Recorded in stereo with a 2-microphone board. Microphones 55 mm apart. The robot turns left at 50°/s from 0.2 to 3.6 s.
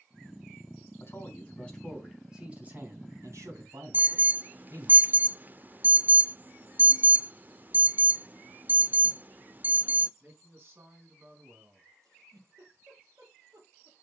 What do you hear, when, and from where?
1.0 s a man speaking: 55° left, 4 m; by 4.9 s 75° right, 4 m
3.9 s an alarm: 35° right (ahead or behind), 0.7 m
10.2 s a man speaking: 40° right (ahead or behind), 3.5 m
12.0 s a giggle: 70° right (ahead or behind), 5 m